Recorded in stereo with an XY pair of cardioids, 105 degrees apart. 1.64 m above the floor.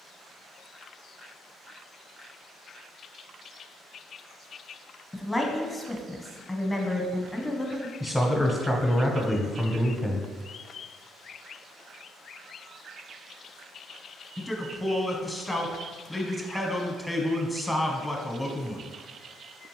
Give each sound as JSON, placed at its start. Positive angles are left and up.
{"t": 5.1, "sound": "a woman speaking", "azimuth_deg": 10, "distance_m": 0.8}
{"t": 8.0, "sound": "a man speaking", "azimuth_deg": 10, "distance_m": 0.7}
{"t": 14.4, "sound": "a man speaking", "azimuth_deg": 10, "distance_m": 0.8}